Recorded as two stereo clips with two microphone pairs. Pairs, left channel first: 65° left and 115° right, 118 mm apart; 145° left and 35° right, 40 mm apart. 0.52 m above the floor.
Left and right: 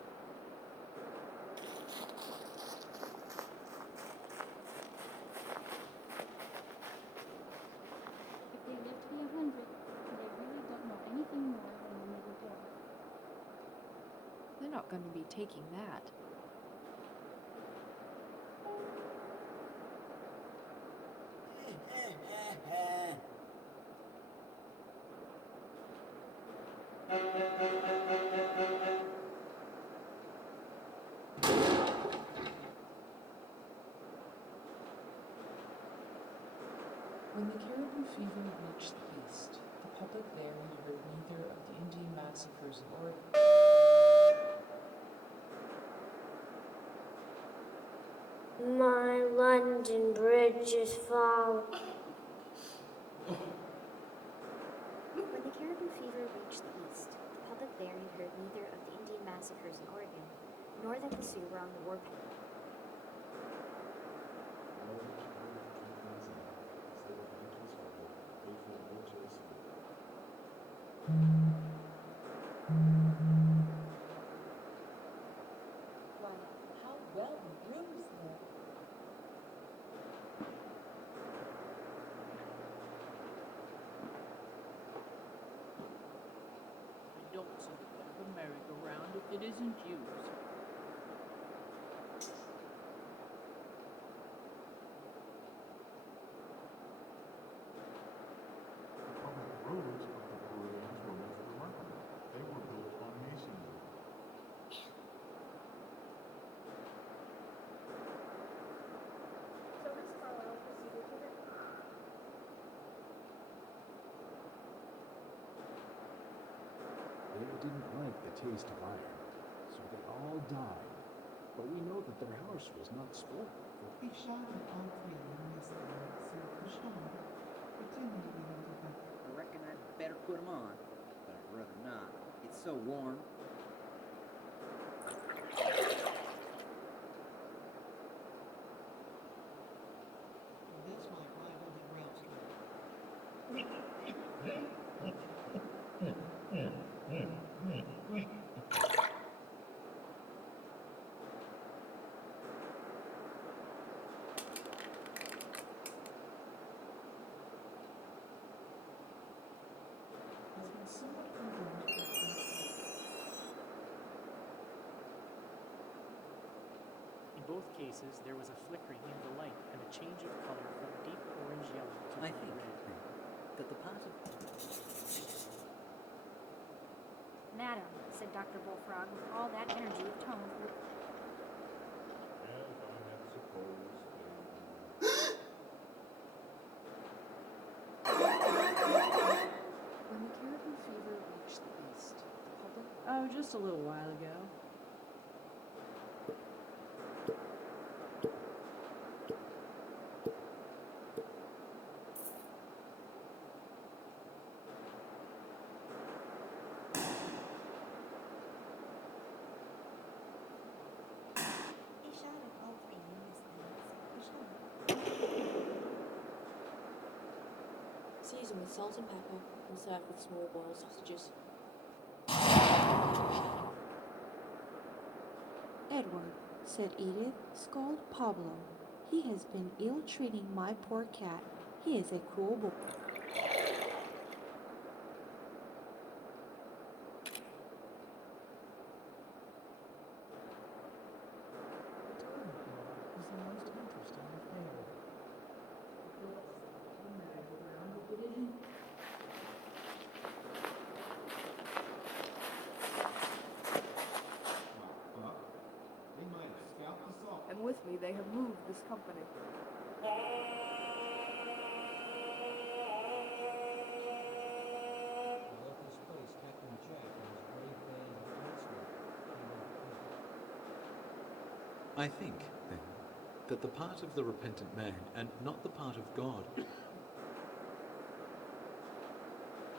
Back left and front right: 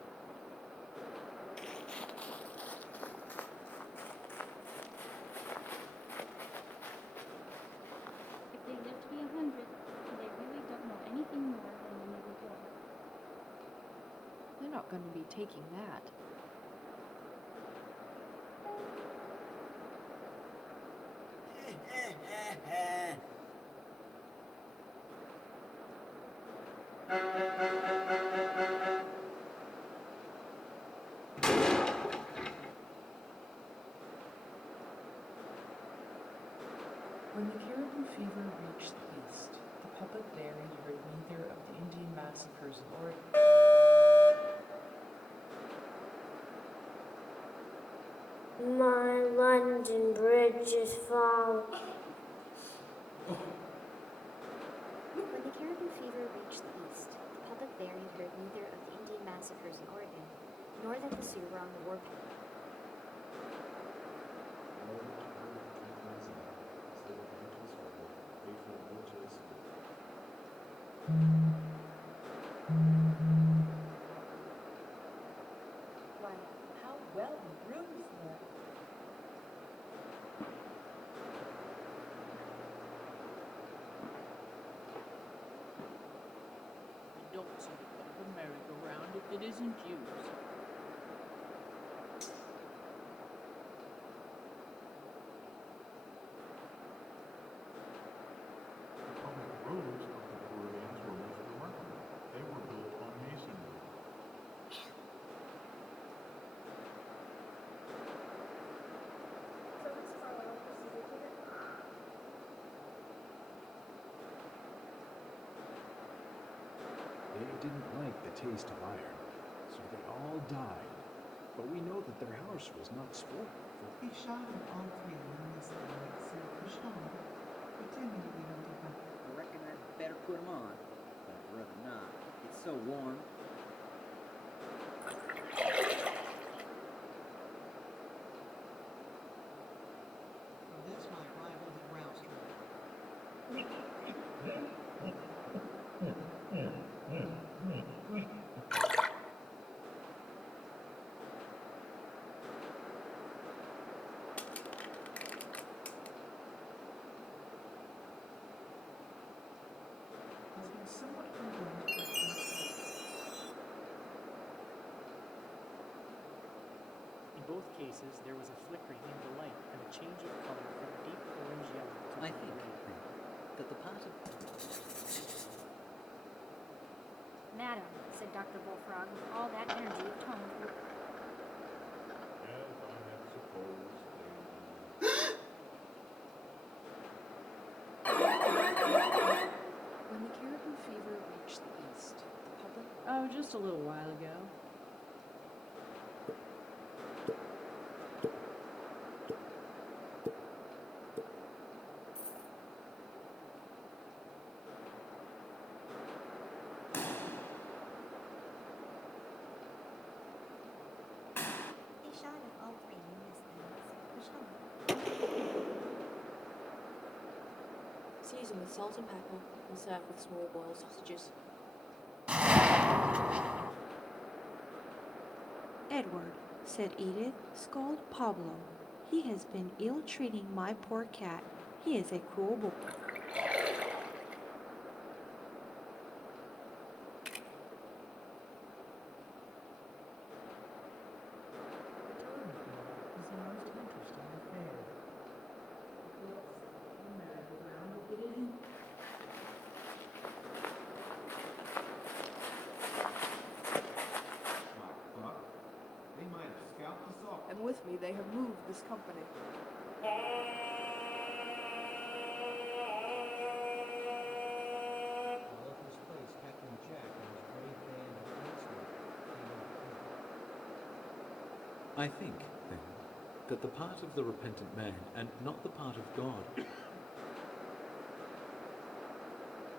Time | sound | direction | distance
1.6 | footsteps | 145° right | 0.6 m
8.5 | a woman speaking | 95° left | 0.8 m
14.6 | a woman speaking | 25° right | 0.7 m
18.6 | a piano | 165° right | 1.2 m
21.4 | laughter | 125° right | 1.3 m
27.1 | a violin | 50° left | 1.6 m
31.4 | a door slam | 150° right | 1.2 m
37.3 | a woman speaking | 75° right | 2.5 m
43.3 | an alarm | 155° left | 4 m
48.6 | singing | 145° left | 1.6 m
51.7 | crying | 160° left | 5 m
55.3 | a woman speaking | 45° right | 1.3 m
61.1 | a thud | 85° left | 5 m
64.7 | a man speaking | 140° right | 8 m
71.1 | a phone buzzing | 20° left | 0.7 m
76.2 | a woman speaking | 80° right | 2.5 m
80.4 | footsteps | 125° left | 6.5 m
87.2 | a woman speaking | 60° right | 1.1 m
92.2 | cutlery clinking | 120° right | 6 m
99.1 | a man speaking | 5° left | 5 m
104.7 | whispering | 55° left | 1.8 m
109.8 | a woman speaking | 140° left | 2.5 m
111.4 | breathing | 175° right | 8.5 m
117.3 | a man speaking | 140° right | 0.9 m
124.0 | a woman speaking | 125° right | 5 m
129.2 | a man speaking | 155° left | 0.8 m
135.0 | a splash | 20° left | 3 m
140.7 | a man speaking | 110° right | 4.5 m
143.5 | a squeak | 25° right | 4 m
148.7 | a splash | 70° left | 1.1 m
154.4 | crushing | 170° left | 1.0 m
160.6 | a woman speaking | 145° right | 5 m
161.9 | a chime | 40° left | 1.2 m
167.4 | a man speaking | 10° right | 0.8 m
172.2 | a man speaking | 115° left | 0.7 m
174.2 | writing | 75° left | 3 m
177.5 | a woman speaking | 50° right | 1.0 m
179.7 | a dropped coin | 105° right | 1.4 m
182.4 | a man speaking | 85° right | 1.7 m
185.0 | a gasp | 70° right | 0.7 m
188.1 | an alarm | straight behind | 2 m
190.1 | a woman speaking | 130° right | 0.9 m
193.1 | a woman speaking | 55° right | 0.9 m
196.3 | a pop | 40° right | 1.1 m
202.2 | a dropped coin | 145° right | 2 m
206.9 | a pop | 175° left | 1.8 m
212.0 | a woman speaking | 120° right | 2 m
214.9 | a gunshot | 55° left | 2 m
218.2 | a woman speaking | 75° left | 1.4 m
222.3 | a whoosh | 25° left | 1.4 m
225.9 | a woman speaking | 150° right | 0.9 m
232.8 | a splash | 100° right | 7 m
237.2 | a camera shutter | 45° left | 2.0 m
242.1 | a woman speaking | 10° left | 6 m
246.0 | a woman speaking | straight behind | 7 m
248.6 | footsteps | 165° left | 5 m
254.7 | a man speaking | 150° right | 4.5 m
257.5 | a woman speaking | 25° left | 0.7 m
260.0 | singing | 165° right | 4 m
265.5 | a man speaking | 90° left | 2 m
272.0 | a man speaking | 160° left | 1.0 m
276.6 | a cough | 70° left | 1.3 m